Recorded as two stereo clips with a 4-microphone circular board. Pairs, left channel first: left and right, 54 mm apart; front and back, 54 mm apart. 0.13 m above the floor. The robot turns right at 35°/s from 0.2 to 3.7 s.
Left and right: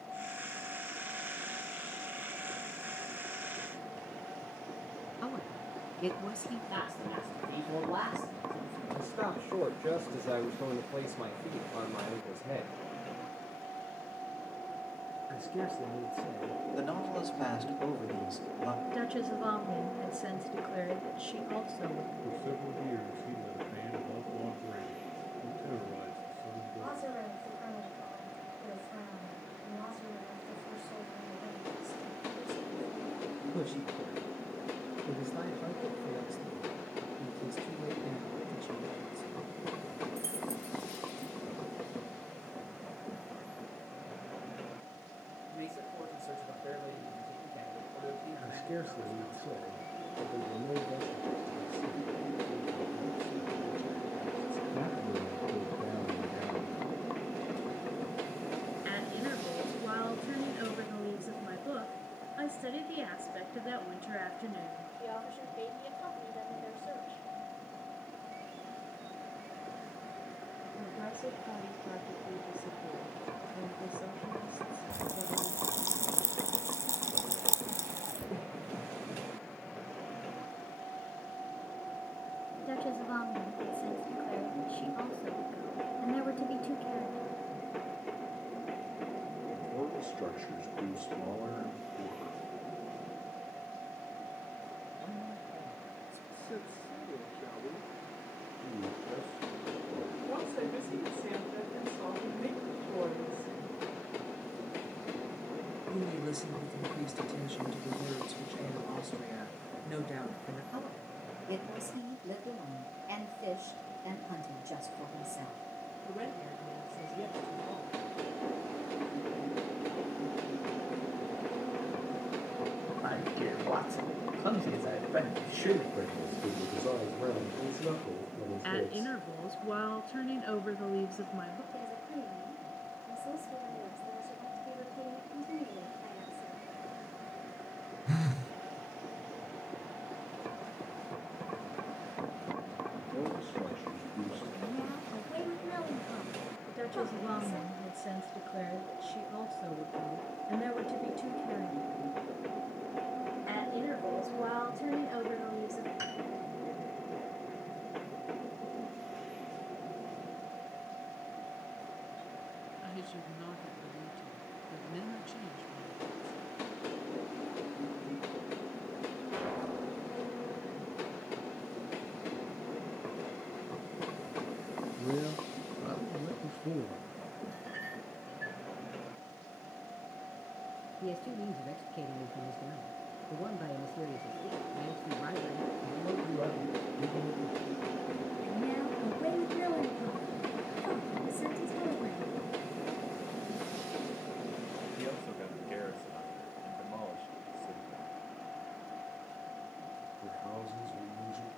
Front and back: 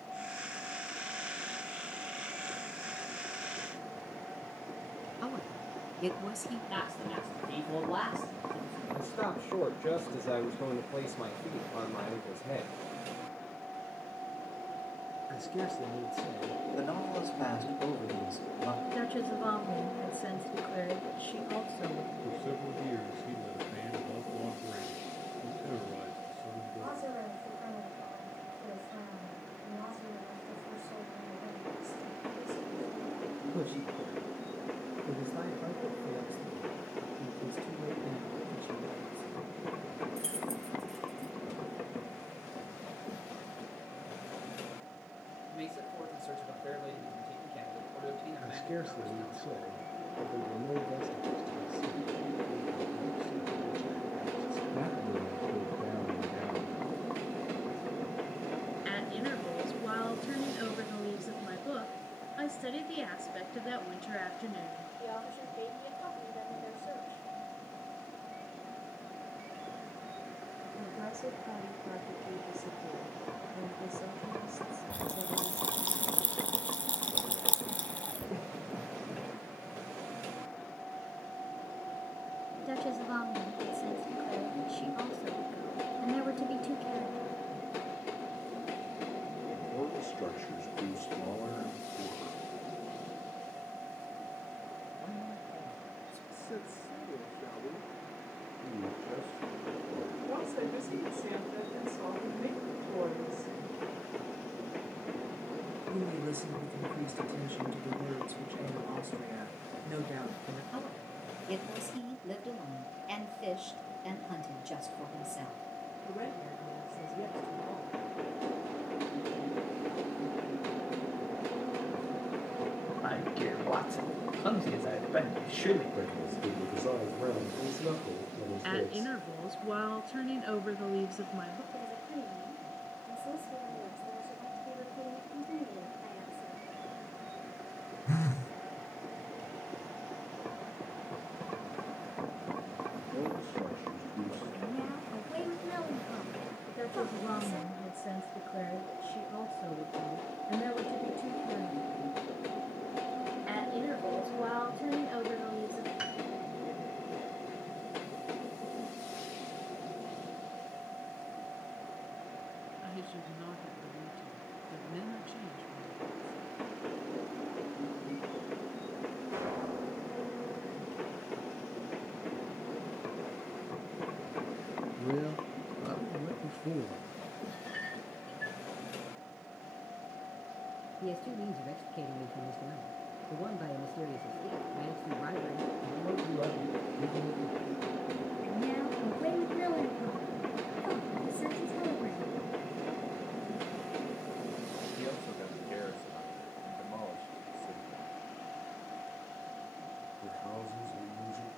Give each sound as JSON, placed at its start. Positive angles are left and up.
{"t": 5.2, "sound": "a woman speaking", "azimuth_deg": 80, "distance_m": 1.1}
{"t": 6.7, "sound": "a man speaking", "azimuth_deg": -75, "distance_m": 2.5}
{"t": 8.9, "sound": "a man speaking", "azimuth_deg": -50, "distance_m": 5.5}
{"t": 15.3, "sound": "a man speaking", "azimuth_deg": -95, "distance_m": 1.7}
{"t": 16.7, "sound": "a man speaking", "azimuth_deg": 10, "distance_m": 4.0}
{"t": 18.9, "sound": "a woman speaking", "azimuth_deg": -30, "distance_m": 1.6}
{"t": 22.2, "sound": "a man speaking", "azimuth_deg": -105, "distance_m": 1.9}
{"t": 26.8, "sound": "a woman speaking", "azimuth_deg": -170, "distance_m": 9.5}
{"t": 33.5, "sound": "a man speaking", "azimuth_deg": 175, "distance_m": 2.0}
{"t": 40.2, "sound": "keys jangling", "azimuth_deg": -80, "distance_m": 2.0}
{"t": 45.5, "sound": "a man speaking", "azimuth_deg": -100, "distance_m": 5.0}
{"t": 48.4, "sound": "a man speaking", "azimuth_deg": -120, "distance_m": 1.8}
{"t": 54.7, "sound": "a man speaking", "azimuth_deg": -135, "distance_m": 2.5}
{"t": 58.9, "sound": "a woman speaking", "azimuth_deg": -70, "distance_m": 2.0}
{"t": 65.0, "sound": "a woman speaking", "azimuth_deg": 25, "distance_m": 3.5}
{"t": 70.6, "sound": "a woman speaking", "azimuth_deg": -155, "distance_m": 3.5}
{"t": 74.9, "sound": "a pop", "azimuth_deg": -60, "distance_m": 0.7}
{"t": 78.3, "sound": "a cough", "azimuth_deg": -130, "distance_m": 4.0}
{"t": 82.6, "sound": "a woman speaking", "azimuth_deg": 110, "distance_m": 1.7}
{"t": 89.5, "sound": "a man speaking", "azimuth_deg": -25, "distance_m": 5.0}
{"t": 95.0, "sound": "a man speaking", "azimuth_deg": -55, "distance_m": 3.5}
{"t": 96.3, "sound": "a man speaking", "azimuth_deg": 30, "distance_m": 4.5}
{"t": 98.6, "sound": "a man speaking", "azimuth_deg": -140, "distance_m": 4.0}
{"t": 100.3, "sound": "a woman speaking", "azimuth_deg": -145, "distance_m": 7.0}
{"t": 105.9, "sound": "a woman speaking", "azimuth_deg": -170, "distance_m": 2.5}
{"t": 110.7, "sound": "a woman speaking", "azimuth_deg": -100, "distance_m": 3.5}
{"t": 116.1, "sound": "a woman speaking", "azimuth_deg": 0, "distance_m": 3.0}
{"t": 123.0, "sound": "a man speaking", "azimuth_deg": -70, "distance_m": 4.5}
{"t": 126.0, "sound": "a man speaking", "azimuth_deg": -140, "distance_m": 6.5}
{"t": 128.6, "sound": "a woman speaking", "azimuth_deg": 115, "distance_m": 1.2}
{"t": 131.7, "sound": "a woman speaking", "azimuth_deg": -125, "distance_m": 7.0}
{"t": 138.1, "sound": "a phone buzzing", "azimuth_deg": -5, "distance_m": 1.3}
{"t": 142.9, "sound": "a man speaking", "azimuth_deg": -175, "distance_m": 3.0}
{"t": 144.5, "sound": "a woman speaking", "azimuth_deg": 85, "distance_m": 1.6}
{"t": 146.7, "sound": "a woman speaking", "azimuth_deg": -10, "distance_m": 1.8}
{"t": 153.5, "sound": "a woman speaking", "azimuth_deg": -120, "distance_m": 5.5}
{"t": 156.0, "sound": "a piano", "azimuth_deg": -110, "distance_m": 2.0}
{"t": 162.8, "sound": "a woman speaking", "azimuth_deg": 160, "distance_m": 1.2}
{"t": 169.3, "sound": "an explosion", "azimuth_deg": -145, "distance_m": 8.0}
{"t": 175.0, "sound": "a man speaking", "azimuth_deg": -130, "distance_m": 1.3}
{"t": 177.5, "sound": "a clink", "azimuth_deg": -65, "distance_m": 4.5}
{"t": 181.0, "sound": "a man speaking", "azimuth_deg": 40, "distance_m": 1.2}
{"t": 185.8, "sound": "a man speaking", "azimuth_deg": -135, "distance_m": 7.5}
{"t": 188.4, "sound": "a woman speaking", "azimuth_deg": 60, "distance_m": 2.5}
{"t": 195.0, "sound": "a man speaking", "azimuth_deg": 20, "distance_m": 2.5}
{"t": 200.2, "sound": "a man speaking", "azimuth_deg": -30, "distance_m": 3.5}